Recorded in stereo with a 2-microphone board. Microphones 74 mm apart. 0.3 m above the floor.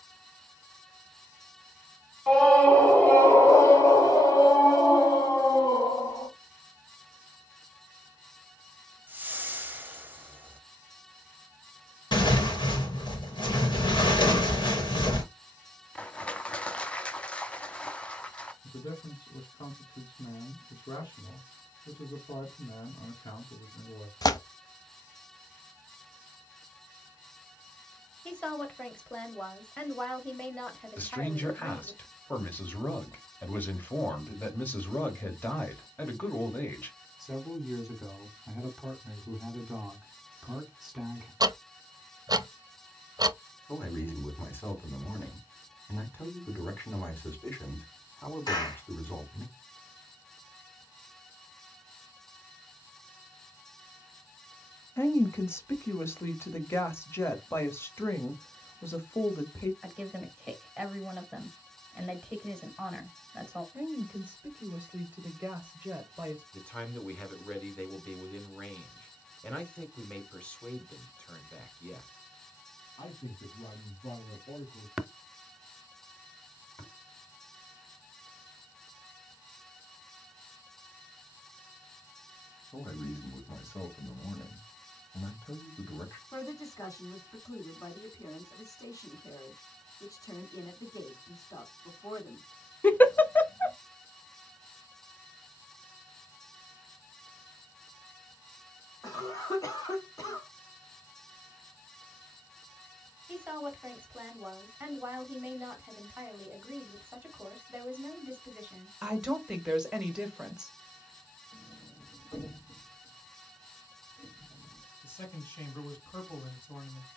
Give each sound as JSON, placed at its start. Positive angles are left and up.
{"t": 2.3, "sound": "a scream", "side_deg": 5, "distance_m": 1.3}
{"t": 9.1, "sound": "a whoosh", "side_deg": -25, "distance_m": 0.6}
{"t": 12.1, "sound": "tearing paper", "side_deg": 75, "distance_m": 3.0}
{"t": 15.9, "sound": "crushing", "side_deg": 15, "distance_m": 0.6}
{"t": 18.6, "sound": "a man speaking", "side_deg": 65, "distance_m": 3.0}
{"t": 24.2, "sound": "tearing paper", "side_deg": 55, "distance_m": 0.7}
{"t": 28.2, "sound": "a woman speaking", "side_deg": 15, "distance_m": 1.5}
{"t": 31.0, "sound": "a man speaking", "side_deg": 25, "distance_m": 1.4}
{"t": 37.2, "sound": "a man speaking", "side_deg": 0, "distance_m": 1.8}
{"t": 41.4, "sound": "ticking", "side_deg": -55, "distance_m": 0.5}
{"t": 43.7, "sound": "a man speaking", "side_deg": 30, "distance_m": 2.0}
{"t": 48.5, "sound": "a clap", "side_deg": 60, "distance_m": 2.5}
{"t": 55.0, "sound": "a woman speaking", "side_deg": 30, "distance_m": 1.0}
{"t": 59.8, "sound": "a woman speaking", "side_deg": 10, "distance_m": 1.5}
{"t": 63.7, "sound": "a woman speaking", "side_deg": -20, "distance_m": 1.1}
{"t": 66.5, "sound": "a man speaking", "side_deg": 15, "distance_m": 1.4}
{"t": 73.0, "sound": "a man speaking", "side_deg": 70, "distance_m": 3.0}
{"t": 75.0, "sound": "tapping", "side_deg": -5, "distance_m": 0.5}
{"t": 76.8, "sound": "tapping", "side_deg": 40, "distance_m": 3.5}
{"t": 82.7, "sound": "a man speaking", "side_deg": 35, "distance_m": 1.7}
{"t": 86.3, "sound": "a woman speaking", "side_deg": 50, "distance_m": 2.5}
{"t": 92.8, "sound": "a giggle", "side_deg": 20, "distance_m": 0.5}
{"t": 99.0, "sound": "a cough", "side_deg": 45, "distance_m": 2.5}
{"t": 103.3, "sound": "a woman speaking", "side_deg": -20, "distance_m": 1.9}
{"t": 109.0, "sound": "a woman speaking", "side_deg": -10, "distance_m": 1.6}
{"t": 111.5, "sound": "a sliding door", "side_deg": 70, "distance_m": 3.0}
{"t": 115.0, "sound": "a man speaking", "side_deg": 30, "distance_m": 2.5}